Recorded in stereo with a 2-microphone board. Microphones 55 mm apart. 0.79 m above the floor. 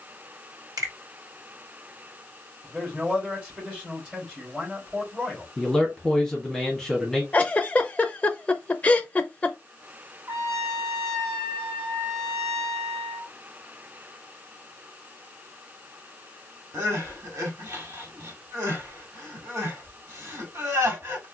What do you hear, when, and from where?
0.8 s a finger snap: 75° right (ahead or behind), 1.2 m
2.6 s a man speaking: 15° right (ahead or behind), 2.5 m
5.6 s a man speaking: 10° left (ahead or behind), 1.3 m
7.3 s a giggle: 25° left (ahead or behind), 0.6 m
10.3 s a trumpet: 65° right (ahead or behind), 1.2 m
16.7 s crying: 60° right (ahead or behind), 1.3 m